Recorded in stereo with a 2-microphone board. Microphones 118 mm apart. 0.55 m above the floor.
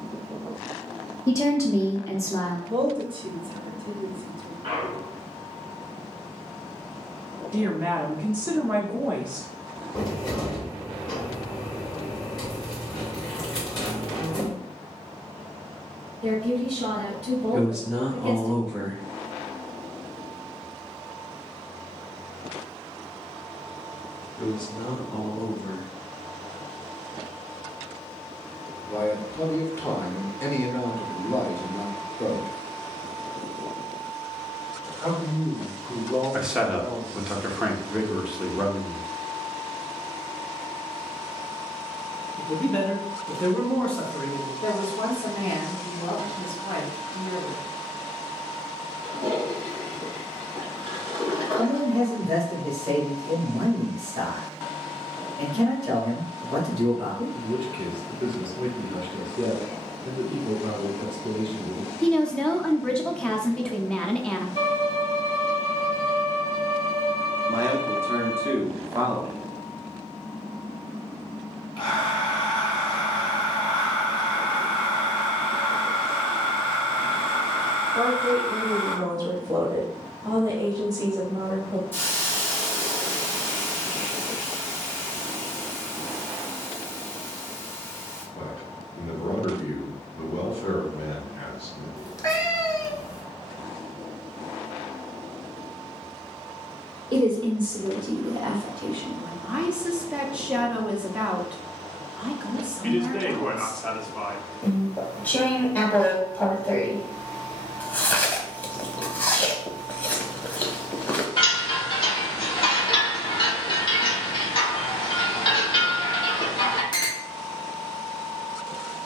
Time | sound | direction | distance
1.3 | a woman speaking | 25° left (ahead or behind) | 0.7 m
2.7 | a woman speaking | 45° right (ahead or behind) | 1.0 m
4.6 | a clunk | 45° right (ahead or behind) | 2.5 m
7.5 | a woman speaking | 15° right (ahead or behind) | 0.6 m
9.9 | a cupboard door | 35° left (ahead or behind) | 1.7 m
16.2 | a woman speaking | 65° right (ahead or behind) | 2.5 m
17.5 | a man speaking | 5° right (ahead or behind) | 2 m
24.4 | a man speaking | 40° left (ahead or behind) | 1.7 m
28.9 | a man speaking | 20° left (ahead or behind) | 0.9 m
35.0 | a man speaking | 25° right (ahead or behind) | 2.5 m
36.3 | a man speaking | 5° right (ahead or behind) | 0.9 m
42.4 | a man speaking | 10° left (ahead or behind) | 1.1 m
44.6 | a woman speaking | 50° left (ahead or behind) | 1.3 m
49.0 | a toilet flushing | 35° right (ahead or behind) | 2 m
51.6 | a man speaking | 35° right (ahead or behind) | 2 m
57.4 | a man speaking | 45° right (ahead or behind) | 1.7 m
62.0 | a woman speaking | 10° left (ahead or behind) | 0.6 m
64.5 | a violin | 55° left (ahead or behind) | 2 m
67.5 | a man speaking | 20° right (ahead or behind) | 0.7 m
71.8 | breathing | 45° left (ahead or behind) | 1.7 m
78.0 | a woman speaking | 30° right (ahead or behind) | 1.0 m
81.9 | a hiss | 20° left (ahead or behind) | 1.1 m
88.3 | a man speaking | 55° left (ahead or behind) | 1.1 m
92.0 | a cat meowing | 30° left (ahead or behind) | 0.9 m
97.1 | a woman speaking | 40° right (ahead or behind) | 1.4 m
99.2 | a woman speaking | 10° right (ahead or behind) | 0.9 m
102.8 | a man speaking | 5° left (ahead or behind) | 1.0 m
104.6 | chewing | 15° left (ahead or behind) | 0.7 m
111.4 | a chime | 45° left (ahead or behind) | 1.2 m
116.9 | a clink | 40° left (ahead or behind) | 0.8 m